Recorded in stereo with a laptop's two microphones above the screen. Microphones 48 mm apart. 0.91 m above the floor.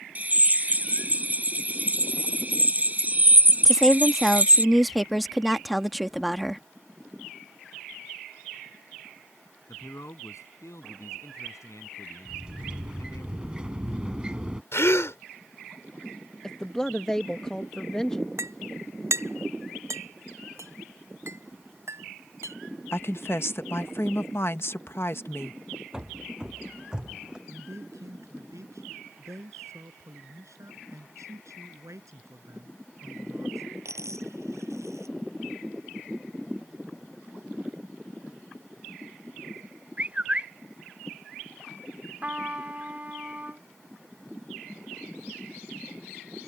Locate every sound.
0.1 s a drill: 30° right (ahead or behind)
3.6 s a woman speaking: 5° left (ahead or behind)
9.7 s a man speaking: 85° left
12.2 s a sliding door: 20° right (ahead or behind)
14.7 s a gasp: 65° left (ahead or behind)
16.4 s a woman speaking: 10° left (ahead or behind)
18.4 s a clink: 65° right (ahead or behind)
22.9 s a woman speaking: 55° left (ahead or behind)
25.9 s running footsteps: 20° right (ahead or behind)
27.5 s a man speaking: 85° right
33.9 s a dropped coin: 80° right
40.0 s a bird: 30° right (ahead or behind)
42.2 s a trumpet: 35° right (ahead or behind)